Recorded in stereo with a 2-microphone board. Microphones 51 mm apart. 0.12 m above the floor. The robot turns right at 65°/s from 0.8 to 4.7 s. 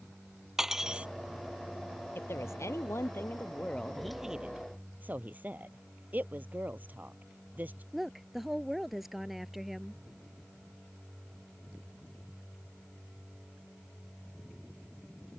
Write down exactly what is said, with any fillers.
If there was any one thing in the world he hated, so he said, it was girls' talk. This Look, the whole world has gone after him.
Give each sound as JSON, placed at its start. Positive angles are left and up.
{"t": 0.6, "sound": "cutlery clinking", "side_deg": -10}
{"t": 2.1, "sound": "a woman speaking", "side_deg": 45}
{"t": 7.9, "sound": "a woman speaking", "side_deg": -5}